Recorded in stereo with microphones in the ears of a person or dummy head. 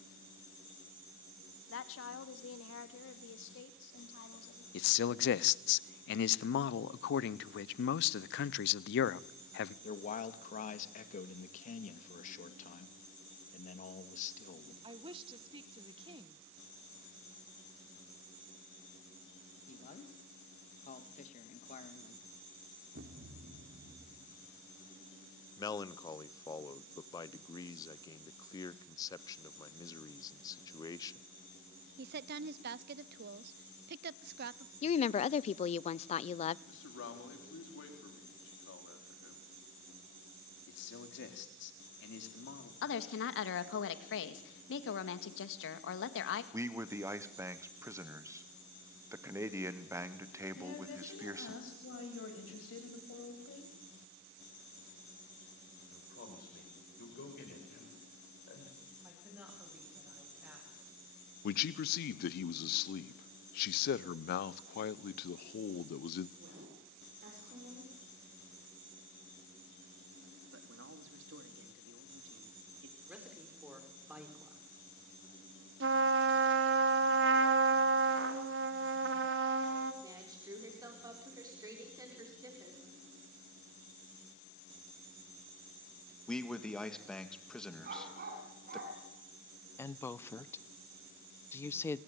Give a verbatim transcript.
That child is the inheritor of the estates and titles of the... It still exists, and is the model according to which most of the countries of Europe have... Their wild cries echoed in the canyon for a short time, and then all was still. I wish to speak to the king. He was? Called Fisher inquiringly. Melancholy followed, but by degrees I gained a clear conception of my miseries and situation. He set down his basket of tools, picked up the scrap of... You remember other people you once thought you loved. Mister Romilly, please wait for me, she called after him. It still exists, and is the model... Others cannot utter a poetic phrase, make a romantic gesture, or let their eye... We were the Ice Bank's prisoners. The Canadian banged a table with his fearsome... Ask why you're interested in the four oh three? Promise me, you'll go get in him. I could not believe that I passed. When she perceived that he was asleep, she set her mouth quietly to the hole that was in... But when all was restored again to the old routine, it's recipe for Baikwa. Madge drew herself up to her straightest and her stiffest. We were the Ice Bank's prisoners. The... And Beaufort? Do you say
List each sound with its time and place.
1.7 s a woman speaking: 75° left (ahead or behind), 1.3 m; by 4.6 s 60° left (ahead or behind), 2.5 m
4.7 s a man speaking: 65° left (ahead or behind), 0.7 m
9.8 s a man speaking: 50° left (ahead or behind), 2 m
14.8 s a woman speaking: 35° right (ahead or behind), 1.5 m
19.7 s a man speaking: 45° left (ahead or behind), 3 m
22.9 s a thud: 55° right (ahead or behind), 2 m
25.6 s a man speaking: 20° left (ahead or behind), 0.8 m
32.0 s a woman speaking: 70° right (ahead or behind), 0.7 m
34.8 s a woman speaking: 35° left (ahead or behind), 0.6 m
36.7 s a man speaking: 80° left, 4 m
40.7 s a man speaking: 70° left (ahead or behind), 3.5 m
42.8 s a woman speaking: 70° left (ahead or behind), 1.8 m
46.5 s a man speaking: 10° right (ahead or behind), 1.3 m
50.5 s a woman speaking: 85° left, 9 m
55.9 s a man speaking: 55° left (ahead or behind), 7 m
59.0 s a woman speaking: 10° right (ahead or behind), 8.5 m
61.4 s a man speaking: 60° left (ahead or behind), 0.7 m
66.4 s a woman speaking: 50° right (ahead or behind), 6 m
70.5 s a man speaking: 70° right (ahead or behind), 2.5 m
73.1 s a man speaking: 5° right (ahead or behind), 5 m
75.8 s a trumpet: 80° right, 2.5 m
80.0 s a woman speaking: 20° right (ahead or behind), 5.5 m
86.3 s a man speaking: centre (ahead or behind), 1.7 m
87.8 s a dog barking: 65° right (ahead or behind), 6.5 m
89.8 s a woman speaking: 15° left (ahead or behind), 1.1 m